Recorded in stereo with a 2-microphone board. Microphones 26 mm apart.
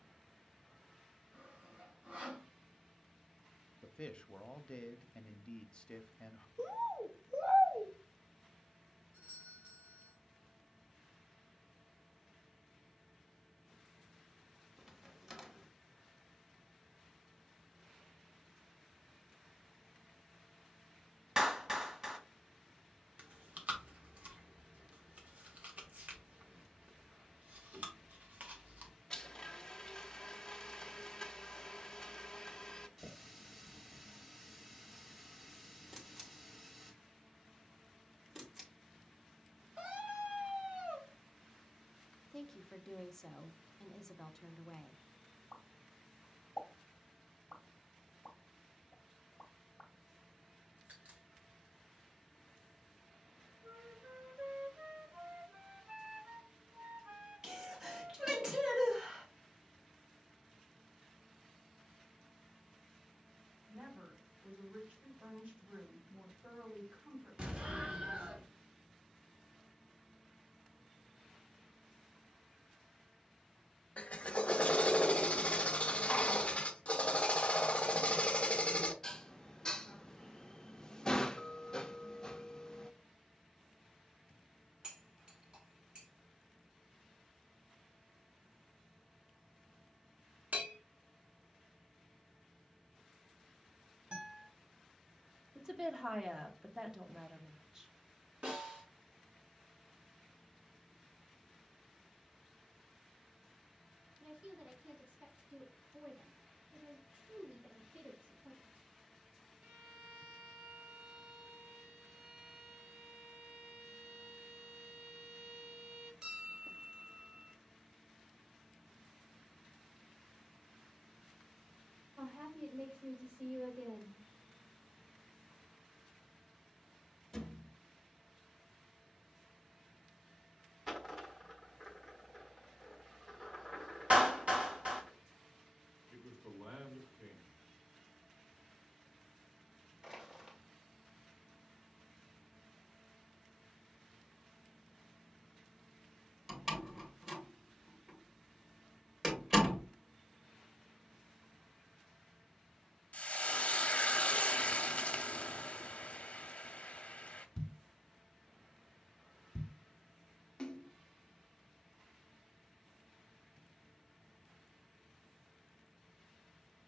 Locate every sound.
1.3 s sawing: 60° right (ahead or behind), 2.5 m
3.8 s a man speaking: 40° left (ahead or behind), 0.5 m
6.6 s a bird: 35° right (ahead or behind), 0.9 m
9.1 s a doorbell: 75° right (ahead or behind), 3 m
14.8 s a crack: 15° right (ahead or behind), 0.9 m
21.4 s a clap: 25° right (ahead or behind), 1.0 m
23.2 s chewing: 85° right, 1.0 m
29.1 s a blender: 20° left (ahead or behind), 0.7 m
33.0 s a running tap: 15° right (ahead or behind), 1.9 m
35.9 s a camera shutter: 15° right (ahead or behind), 1.4 m
39.8 s a scream: 70° right (ahead or behind), 3 m
42.3 s a woman speaking: 10° left (ahead or behind), 0.6 m
45.5 s a pop: 20° left (ahead or behind), 1.4 m
50.8 s a crack: 90° right, 1.7 m
53.6 s a flute: 60° right (ahead or behind), 0.6 m
57.4 s a sneeze: 25° right (ahead or behind), 1.8 m
63.7 s a woman speaking: 85° right, 3.5 m
67.4 s an explosion: 40° right (ahead or behind), 2.5 m
74.0 s a drill: 55° left (ahead or behind), 0.6 m
79.0 s dishes clattering: 25° left (ahead or behind), 0.5 m
84.8 s cutlery clinking: 40° right (ahead or behind), 1.6 m
90.5 s a bell: 80° right, 0.9 m
94.1 s a guitar: 55° right (ahead or behind), 2.5 m
95.5 s a woman speaking: 25° right (ahead or behind), 1.1 m
98.4 s a snare drum: 65° right (ahead or behind), 2.5 m
104.2 s a woman speaking: 65° right (ahead or behind), 3.5 m
109.6 s a violin: 55° right (ahead or behind), 3.5 m
116.2 s a bell: 25° right (ahead or behind), 1.4 m
122.2 s a woman speaking: 75° right (ahead or behind), 2.5 m
127.3 s a thud: 20° left (ahead or behind), 0.9 m
130.9 s a dropped coin: 5° right (ahead or behind), 1.3 m
134.1 s a clap: 55° right (ahead or behind), 2.0 m
136.1 s a man speaking: 45° right (ahead or behind), 1.9 m
140.0 s crushing: 30° right (ahead or behind), 1.7 m
146.5 s a door slam: 20° right (ahead or behind), 1.7 m
153.1 s frying: 65° left (ahead or behind), 0.6 m
157.6 s a thud: 15° left (ahead or behind), 1.4 m
160.6 s a splash: 35° left (ahead or behind), 0.5 m